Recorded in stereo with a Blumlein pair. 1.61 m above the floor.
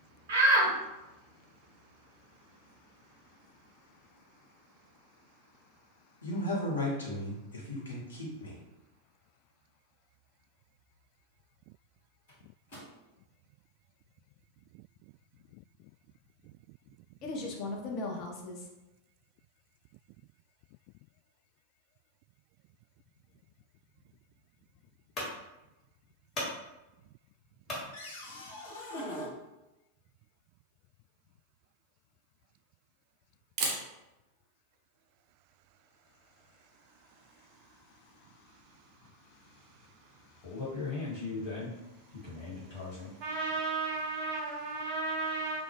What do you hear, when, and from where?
0.3 s a shout: 55° right, 0.8 m
6.2 s a man speaking: 70° left, 0.8 m
12.3 s a microwave: 55° left, 1.2 m
17.2 s a woman speaking: 35° left, 0.5 m
25.2 s a clunk: 30° left, 0.9 m
27.9 s a cupboard door: 55° left, 0.6 m
33.6 s a camera shutter: 40° right, 0.6 m
40.4 s a man speaking: 40° left, 1.2 m
43.2 s a trumpet: 45° right, 0.5 m